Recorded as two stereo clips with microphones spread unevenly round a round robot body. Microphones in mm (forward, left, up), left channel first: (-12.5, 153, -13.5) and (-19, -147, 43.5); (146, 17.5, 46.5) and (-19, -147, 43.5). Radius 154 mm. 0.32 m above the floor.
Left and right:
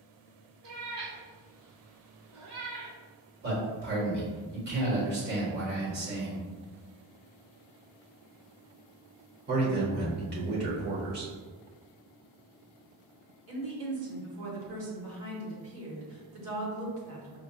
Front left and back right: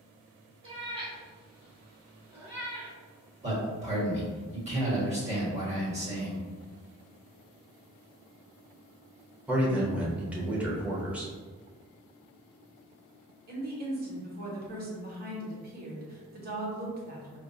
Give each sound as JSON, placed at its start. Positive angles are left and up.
{"t": 0.6, "sound": "a cat meowing", "azimuth_deg": -65, "distance_m": 1.6}
{"t": 3.4, "sound": "a man speaking", "azimuth_deg": -130, "distance_m": 1.5}
{"t": 9.5, "sound": "a man speaking", "azimuth_deg": -60, "distance_m": 1.1}
{"t": 13.5, "sound": "a woman speaking", "azimuth_deg": -125, "distance_m": 1.2}